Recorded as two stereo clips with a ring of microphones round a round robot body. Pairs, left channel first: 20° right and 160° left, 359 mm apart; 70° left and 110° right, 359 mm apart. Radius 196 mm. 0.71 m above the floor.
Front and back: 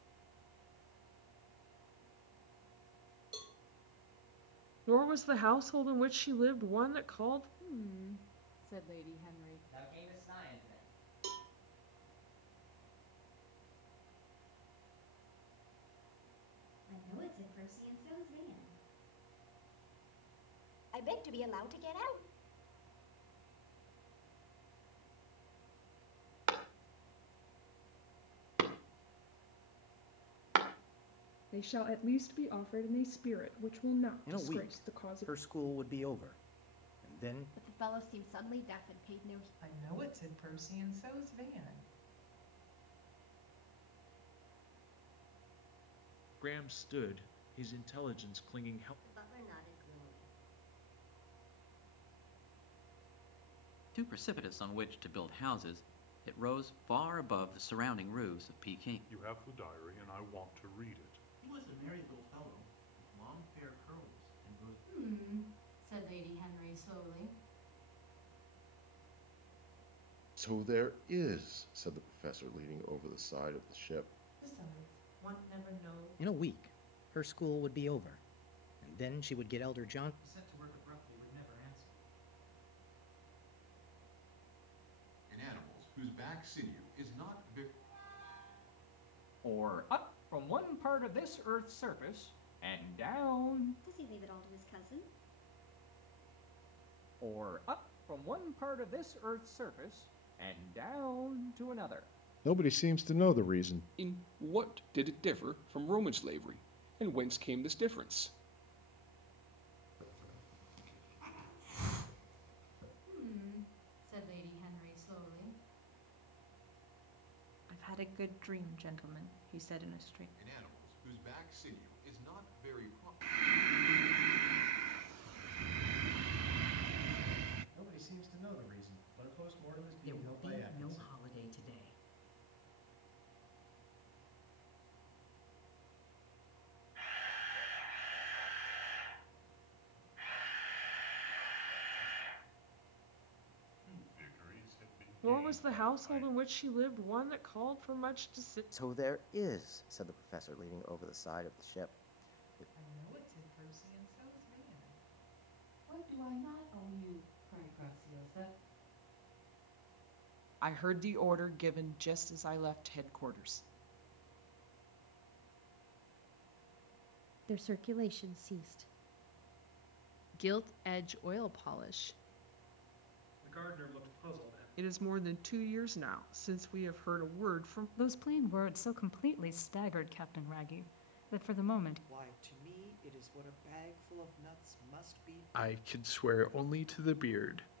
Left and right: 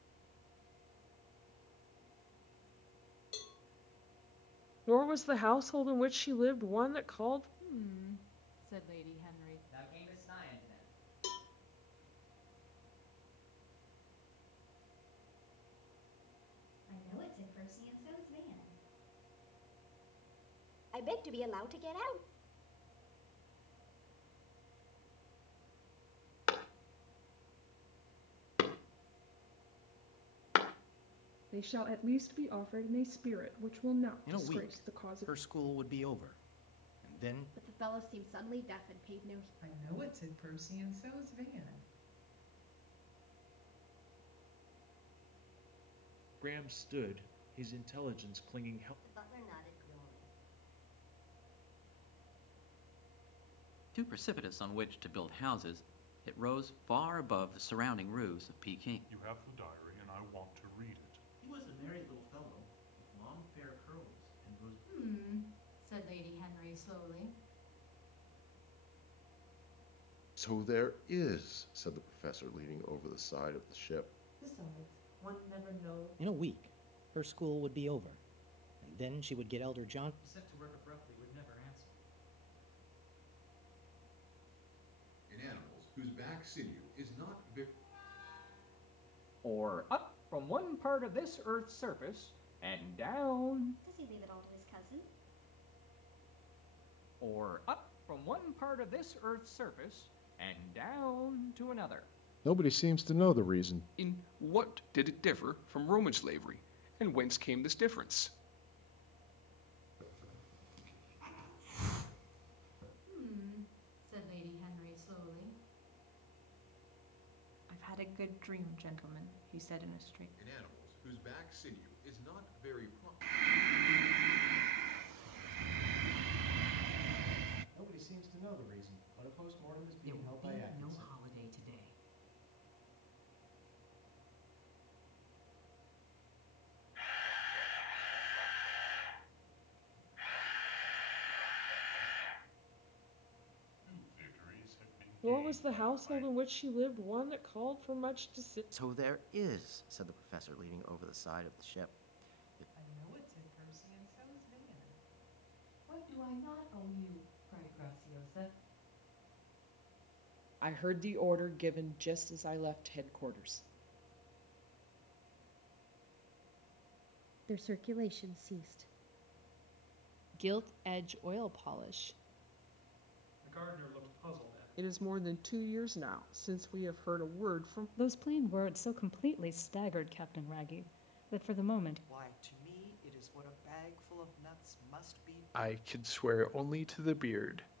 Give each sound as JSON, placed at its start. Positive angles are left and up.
{"t": 3.3, "sound": "a cowbell", "azimuth_deg": 80, "distance_m": 2.5}
{"t": 4.9, "sound": "a woman speaking", "azimuth_deg": 160, "distance_m": 0.9}
{"t": 7.6, "sound": "a woman speaking", "azimuth_deg": 60, "distance_m": 1.1}
{"t": 9.7, "sound": "a man speaking", "azimuth_deg": 120, "distance_m": 6.5}
{"t": 11.2, "sound": "a cowbell", "azimuth_deg": 110, "distance_m": 1.3}
{"t": 16.9, "sound": "a woman speaking", "azimuth_deg": 105, "distance_m": 9.0}
{"t": 20.9, "sound": "a woman speaking", "azimuth_deg": -25, "distance_m": 2.0}
{"t": 26.5, "sound": "a clap", "azimuth_deg": 120, "distance_m": 2.0}
{"t": 31.5, "sound": "a woman speaking", "azimuth_deg": -70, "distance_m": 1.3}
{"t": 34.3, "sound": "a man speaking", "azimuth_deg": 60, "distance_m": 1.2}
{"t": 37.6, "sound": "a woman speaking", "azimuth_deg": -55, "distance_m": 1.5}
{"t": 39.6, "sound": "a woman speaking", "azimuth_deg": -175, "distance_m": 4.5}
{"t": 46.4, "sound": "a man speaking", "azimuth_deg": -60, "distance_m": 1.2}
{"t": 49.0, "sound": "a woman speaking", "azimuth_deg": 105, "distance_m": 4.0}
{"t": 54.0, "sound": "a man speaking", "azimuth_deg": 20, "distance_m": 1.1}
{"t": 59.1, "sound": "a man speaking", "azimuth_deg": -105, "distance_m": 2.0}
{"t": 61.4, "sound": "a man speaking", "azimuth_deg": 120, "distance_m": 9.0}
{"t": 64.8, "sound": "a woman speaking", "azimuth_deg": 115, "distance_m": 5.5}
{"t": 70.4, "sound": "a man speaking", "azimuth_deg": 110, "distance_m": 1.2}
{"t": 74.4, "sound": "a woman speaking", "azimuth_deg": 165, "distance_m": 6.5}
{"t": 76.2, "sound": "a man speaking", "azimuth_deg": -55, "distance_m": 0.5}
{"t": 80.2, "sound": "a man speaking", "azimuth_deg": 120, "distance_m": 10.0}
{"t": 85.3, "sound": "a man speaking", "azimuth_deg": 180, "distance_m": 6.5}
{"t": 87.7, "sound": "a squeak", "azimuth_deg": 115, "distance_m": 3.5}
{"t": 89.4, "sound": "a man speaking", "azimuth_deg": -20, "distance_m": 1.4}
{"t": 93.8, "sound": "a woman speaking", "azimuth_deg": -80, "distance_m": 1.7}
{"t": 97.2, "sound": "a man speaking", "azimuth_deg": 75, "distance_m": 1.0}
{"t": 102.5, "sound": "a man speaking", "azimuth_deg": 15, "distance_m": 0.6}
{"t": 104.0, "sound": "a man speaking", "azimuth_deg": 85, "distance_m": 1.0}
{"t": 110.0, "sound": "a hiss", "azimuth_deg": -155, "distance_m": 3.5}
{"t": 113.1, "sound": "a woman speaking", "azimuth_deg": -165, "distance_m": 4.0}
{"t": 117.7, "sound": "a woman speaking", "azimuth_deg": -155, "distance_m": 1.2}
{"t": 120.4, "sound": "a man speaking", "azimuth_deg": 120, "distance_m": 3.0}
{"t": 123.2, "sound": "breathing", "azimuth_deg": -150, "distance_m": 0.5}
{"t": 127.8, "sound": "a man speaking", "azimuth_deg": -145, "distance_m": 5.5}
{"t": 130.1, "sound": "a woman speaking", "azimuth_deg": -75, "distance_m": 4.5}
{"t": 136.9, "sound": "a camera shutter", "azimuth_deg": 125, "distance_m": 9.5}
{"t": 143.9, "sound": "a man speaking", "azimuth_deg": 75, "distance_m": 4.5}
{"t": 145.2, "sound": "a woman speaking", "azimuth_deg": 175, "distance_m": 1.1}
{"t": 148.7, "sound": "a man speaking", "azimuth_deg": -100, "distance_m": 0.6}
{"t": 152.8, "sound": "a woman speaking", "azimuth_deg": -135, "distance_m": 6.0}
{"t": 155.9, "sound": "a woman speaking", "azimuth_deg": 115, "distance_m": 5.0}
{"t": 160.6, "sound": "a woman speaking", "azimuth_deg": 180, "distance_m": 1.0}
{"t": 167.5, "sound": "a woman speaking", "azimuth_deg": -165, "distance_m": 0.6}
{"t": 170.3, "sound": "a woman speaking", "azimuth_deg": -55, "distance_m": 0.6}
{"t": 173.4, "sound": "a man speaking", "azimuth_deg": -150, "distance_m": 8.5}
{"t": 174.8, "sound": "a woman speaking", "azimuth_deg": 175, "distance_m": 0.8}
{"t": 178.0, "sound": "a woman speaking", "azimuth_deg": 0, "distance_m": 1.0}
{"t": 182.1, "sound": "a woman speaking", "azimuth_deg": 90, "distance_m": 2.5}
{"t": 185.5, "sound": "a man speaking", "azimuth_deg": -25, "distance_m": 0.7}